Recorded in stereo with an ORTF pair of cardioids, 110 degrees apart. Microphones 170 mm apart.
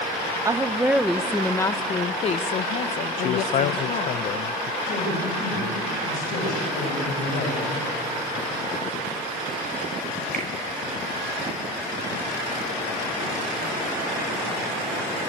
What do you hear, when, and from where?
0.5 s a woman speaking: 20° right, 1.2 m; by 4.2 s 75° left, 1.9 m
3.2 s a man speaking: 50° left, 0.7 m
4.9 s a man speaking: 55° left, 7 m
10.3 s a finger snap: 50° right, 6 m